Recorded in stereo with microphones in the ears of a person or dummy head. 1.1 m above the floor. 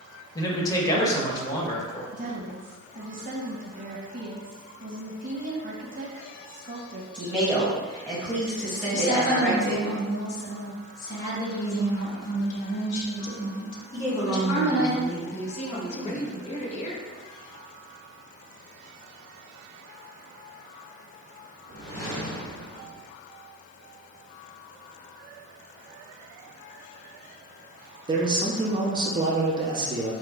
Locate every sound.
0.3 s a man speaking: 20° left (ahead or behind), 0.8 m
2.1 s a woman speaking: 45° right (ahead or behind), 0.7 m
7.1 s a woman speaking: 5° left (ahead or behind), 1.4 m
8.9 s a woman speaking: 55° left (ahead or behind), 1.7 m
13.9 s a woman speaking: 45° left (ahead or behind), 1.9 m
15.3 s a woman speaking: 40° left (ahead or behind), 1.2 m
21.6 s a whoosh: 60° left (ahead or behind), 1.8 m
28.1 s a man speaking: 25° right (ahead or behind), 0.5 m